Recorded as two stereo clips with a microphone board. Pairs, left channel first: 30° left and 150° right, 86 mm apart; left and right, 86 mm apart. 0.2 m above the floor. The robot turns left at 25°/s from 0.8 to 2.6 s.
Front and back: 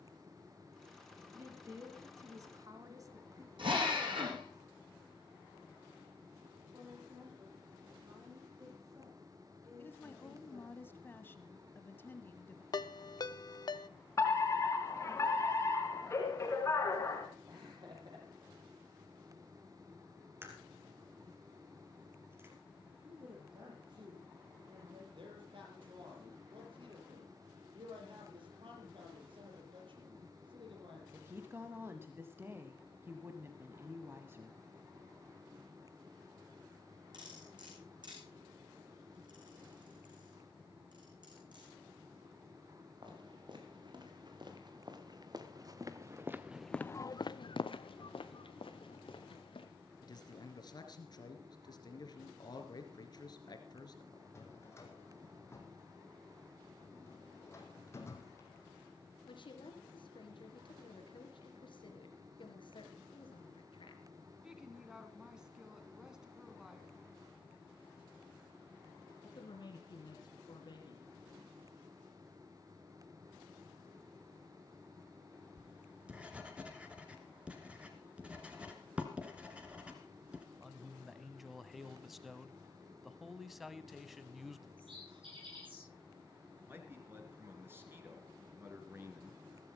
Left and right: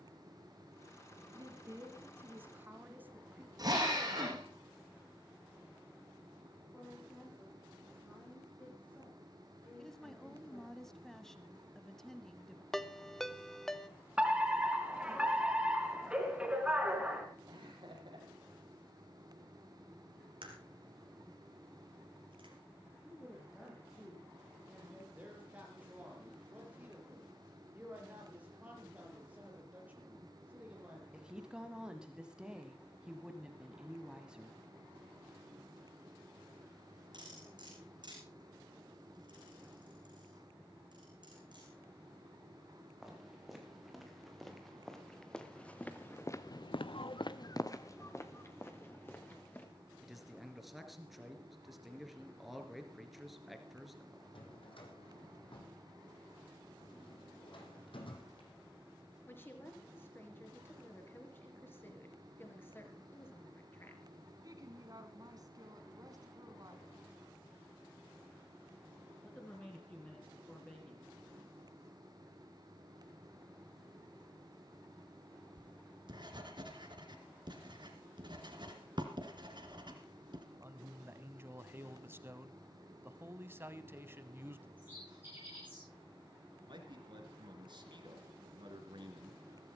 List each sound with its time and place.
1.3 s a woman speaking: 115° right, 1.9 m; by 3.5 s 145° right, 1.9 m
3.6 s a drill: 130° right, 7.5 m
6.7 s a woman speaking: 160° left, 8.5 m
9.8 s a woman speaking: 10° left, 1.2 m
12.7 s a ringtone: 5° left, 0.6 m
14.2 s a fire alarm: 15° right, 3.5 m
17.5 s laughter: 115° right, 6.5 m
20.4 s a crack: 85° right, 3 m
23.0 s a woman speaking: 175° right, 4.5 m
25.1 s a man speaking: 160° right, 6 m
31.1 s a woman speaking: 160° right, 1.4 m
37.1 s cutlery clinking: 120° right, 7 m
43.0 s footsteps: 175° right, 5 m; by 49.7 s 25° left, 3.5 m
50.0 s a man speaking: straight ahead, 2.5 m
54.3 s a drawer: 90° left, 3 m
59.3 s a woman speaking: 30° left, 3.5 m
64.4 s a woman speaking: 70° right, 1.9 m
69.2 s a man speaking: 25° left, 2 m
75.6 s writing: 75° right, 2.5 m
80.6 s a man speaking: 60° right, 1.0 m
84.8 s a bird: 160° right, 10 m
86.7 s a man speaking: 85° right, 3 m